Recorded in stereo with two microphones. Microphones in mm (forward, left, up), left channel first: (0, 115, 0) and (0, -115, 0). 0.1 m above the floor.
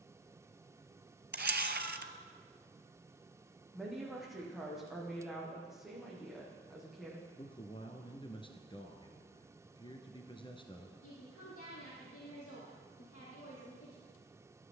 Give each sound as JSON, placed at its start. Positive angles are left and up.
{"t": 1.3, "sound": "a camera shutter", "side_deg": -45, "distance_m": 0.6}
{"t": 3.7, "sound": "a woman speaking", "side_deg": 0, "distance_m": 4.5}
{"t": 7.4, "sound": "a man speaking", "side_deg": 20, "distance_m": 1.3}
{"t": 11.0, "sound": "a woman speaking", "side_deg": 75, "distance_m": 4.0}